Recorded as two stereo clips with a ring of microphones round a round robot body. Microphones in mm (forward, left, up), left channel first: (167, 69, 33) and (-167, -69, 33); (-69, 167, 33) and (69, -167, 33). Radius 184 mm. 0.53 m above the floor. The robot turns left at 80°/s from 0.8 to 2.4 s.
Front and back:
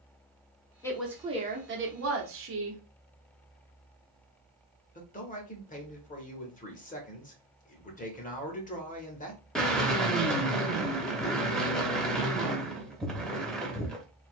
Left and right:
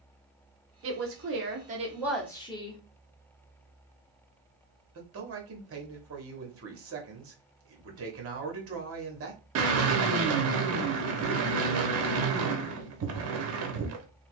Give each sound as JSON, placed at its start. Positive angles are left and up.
{"t": 0.8, "sound": "a woman speaking", "azimuth_deg": -55, "distance_m": 0.9}
{"t": 5.0, "sound": "a man speaking", "azimuth_deg": -35, "distance_m": 0.9}
{"t": 9.6, "sound": "a drill", "azimuth_deg": -65, "distance_m": 0.7}